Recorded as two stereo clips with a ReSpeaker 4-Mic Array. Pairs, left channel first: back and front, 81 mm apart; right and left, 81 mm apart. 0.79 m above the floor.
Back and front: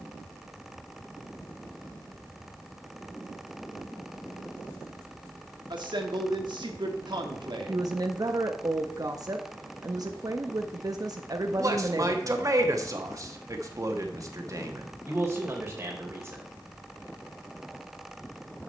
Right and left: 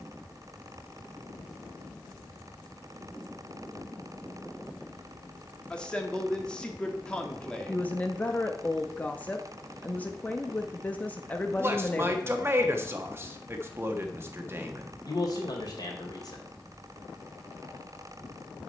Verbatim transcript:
Assembled in secret conclave. He was an inveterate old gossip and was acquainted with the business of everybody Bless in the neighborhood. Bless my tomato sauce, exploded Mister Damon. You will soon understand the reason.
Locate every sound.
5.7 s a man speaking: 15° right, 1.3 m
7.7 s a woman speaking: 25° right, 0.6 m
11.6 s a man speaking: 35° left, 1.4 m
15.0 s a man speaking: 60° right, 3 m